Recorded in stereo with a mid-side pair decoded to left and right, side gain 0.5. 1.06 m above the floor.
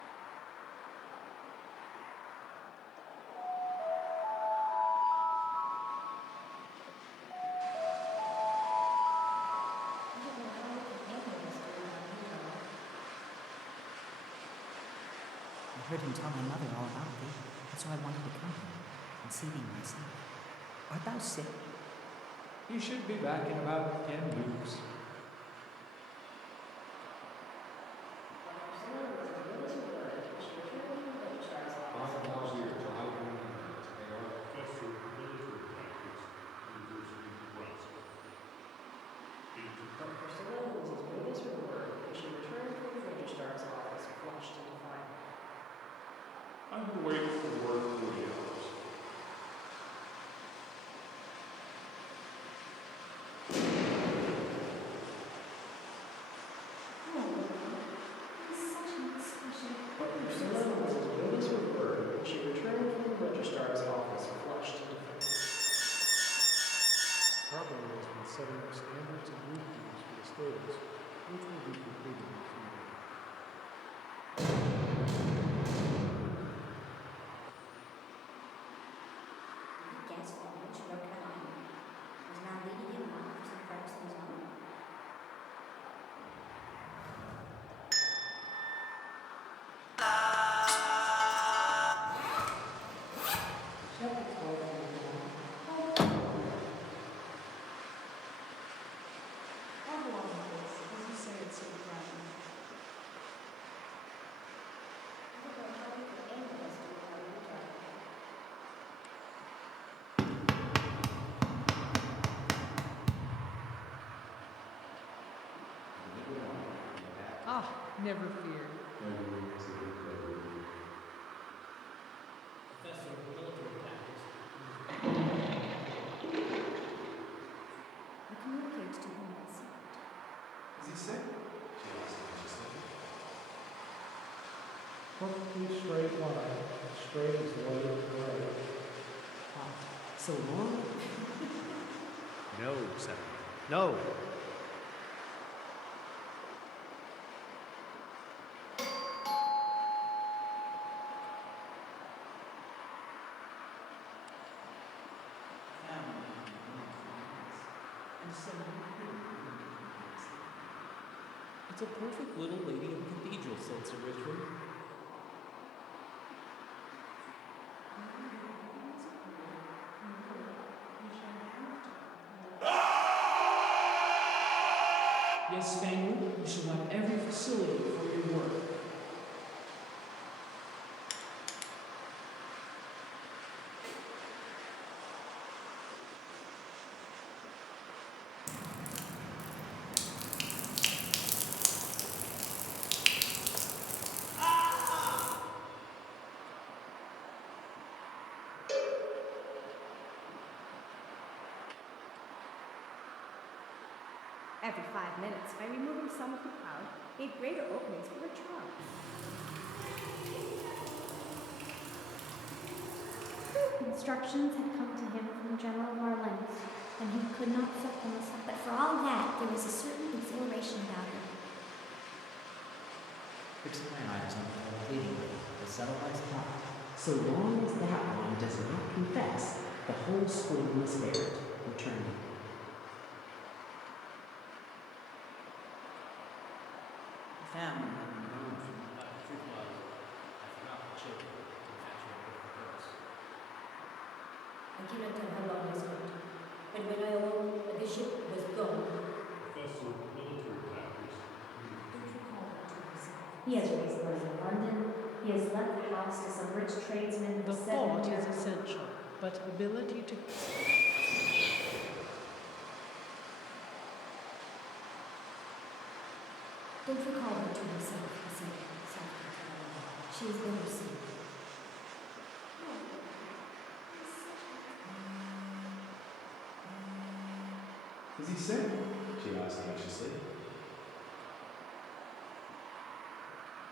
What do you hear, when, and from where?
3.4 s an alarm: 5° right, 2 m
10.1 s a woman speaking: 40° right, 1.5 m
15.8 s a man speaking: 15° right, 0.7 m
22.7 s a man speaking: 10° left, 1.2 m
28.4 s a woman speaking: 35° left, 2.5 m
31.9 s a man speaking: 5° right, 1.8 m
34.4 s a man speaking: 25° right, 1.8 m
40.0 s a woman speaking: 10° left, 2.5 m
46.7 s a man speaking: 60° right, 1.4 m
53.5 s an explosion: 60° left, 1.0 m
57.0 s a woman speaking: 15° left, 2.0 m
60.0 s a woman speaking: 65° left, 1.7 m
65.2 s an alarm: straight ahead, 1.5 m
67.4 s a man speaking: 35° right, 0.7 m
74.4 s an explosion: 50° right, 1.7 m
79.8 s a woman speaking: straight ahead, 2 m
86.2 s a whoosh: 45° right, 1.2 m
87.9 s a bell: 30° right, 1.5 m
90.0 s singing: 20° left, 0.6 m
92.0 s a zipper: 60° left, 0.9 m
93.8 s a woman speaking: 35° left, 2 m
96.0 s a door slam: 30° left, 0.8 m
99.9 s a woman speaking: 5° right, 1.5 m
105.3 s a woman speaking: 15° left, 2 m
110.2 s hammering: 30° right, 0.6 m
116.0 s a man speaking: 60° left, 1.1 m
117.5 s a woman speaking: 55° left, 0.6 m
119.0 s a man speaking: 30° right, 2 m
122.7 s a man speaking: 10° left, 2 m
124.9 s a splash: 40° right, 1.1 m
128.3 s a woman speaking: 40° left, 1.0 m
130.8 s a man speaking: 65° right, 1.6 m
135.2 s a man speaking: 40° right, 0.8 m
139.6 s a woman speaking: 55° left, 0.8 m
140.9 s a giggle: 20° left, 1.6 m
142.5 s a man speaking: 20° left, 0.5 m
148.8 s a doorbell: straight ahead, 1.6 m
155.7 s a woman speaking: 15° right, 1.7 m
161.7 s a man speaking: 35° left, 0.9 m
167.9 s a woman speaking: 55° left, 1.9 m
172.6 s a scream: 50° right, 0.7 m
175.5 s a woman speaking: 45° right, 1.0 m
181.1 s crushing: 70° left, 0.6 m
183.8 s a snare drum: 25° right, 1.9 m
188.5 s dripping: 10° right, 0.8 m
194.4 s a scream: 5° right, 2.5 m
198.7 s a cowbell: 10° right, 2 m
204.6 s a woman speaking: 30° right, 0.6 m
208.8 s a running tap: 60° right, 0.9 m
213.8 s a woman speaking: 15° left, 0.9 m
218.5 s a woman speaking: 5° left, 1.0 m
223.6 s a man speaking: 20° left, 1.4 m
226.3 s a woman speaking: 50° left, 0.8 m
231.1 s a cowbell: 15° left, 0.6 m
237.4 s a woman speaking: 35° right, 1.1 m
238.9 s a man speaking: 50° left, 1.1 m
244.8 s a woman speaking: 55° right, 1.7 m
249.4 s a man speaking: 45° left, 1.6 m
251.9 s a woman speaking: 60° left, 1.5 m
253.5 s a woman speaking: 15° left, 1.3 m
257.4 s a woman speaking: 35° left, 0.7 m
260.3 s a bird: 25° left, 2.5 m
266.9 s a woman speaking: 10° right, 1.7 m
272.6 s a woman speaking: 55° left, 2.5 m
274.8 s a phone buzzing: 40° right, 1.4 m
278.2 s a man speaking: 50° left, 1.1 m